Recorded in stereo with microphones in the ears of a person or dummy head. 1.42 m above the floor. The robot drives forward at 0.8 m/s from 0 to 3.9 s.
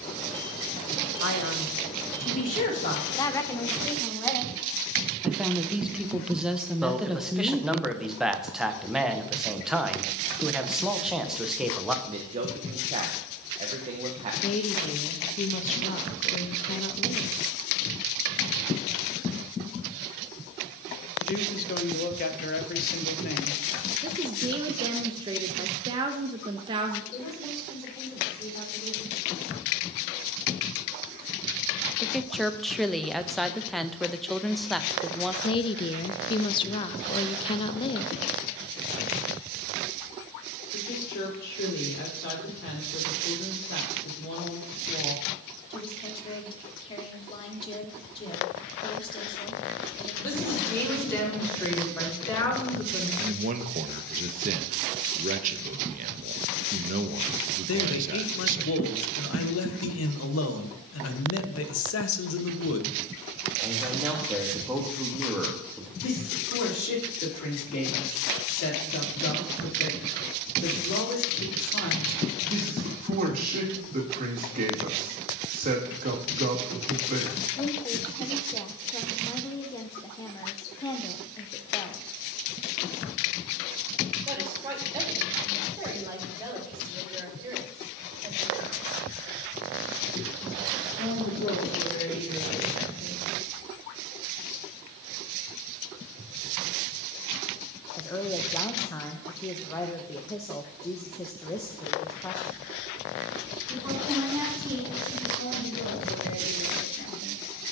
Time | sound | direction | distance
1.2 | a man speaking | 75° left (ahead or behind) | 1.3 m
3.1 | a woman speaking | 15° left (ahead or behind) | 0.6 m
5.2 | a woman speaking | 5° right (ahead or behind) | 0.7 m
6.8 | a man speaking | 5° right (ahead or behind) | 0.8 m
12.1 | a man speaking | 35° right (ahead or behind) | 0.9 m
14.4 | a woman speaking | 40° left (ahead or behind) | 0.9 m
21.2 | a man speaking | 50° left (ahead or behind) | 0.9 m
24.0 | a woman speaking | 25° right (ahead or behind) | 0.6 m
27.1 | a woman speaking | 20° left (ahead or behind) | 4.5 m
32.0 | a woman speaking | centre (ahead or behind) | 0.6 m
35.4 | a woman speaking | 30° left (ahead or behind) | 0.5 m
40.7 | a woman speaking | 65° left (ahead or behind) | 3 m
45.7 | a woman speaking | 35° left (ahead or behind) | 2 m
50.2 | a woman speaking | 15° left (ahead or behind) | 4.5 m
53.2 | a man speaking | 45° right (ahead or behind) | 0.7 m
57.7 | a man speaking | 85° left | 1.1 m
63.6 | a man speaking | 10° right (ahead or behind) | 1.2 m
66.0 | a man speaking | 70° left (ahead or behind) | 3 m
72.5 | a man speaking | 45° right (ahead or behind) | 2 m
77.6 | a woman speaking | 15° left (ahead or behind) | 0.6 m
84.2 | a woman speaking | 20° right (ahead or behind) | 4 m
91.0 | a woman speaking | 45° left (ahead or behind) | 4 m
98.0 | a woman speaking | 15° left (ahead or behind) | 0.7 m
103.7 | a woman speaking | 20° right (ahead or behind) | 5 m
105.4 | a woman speaking | 50° left (ahead or behind) | 2.5 m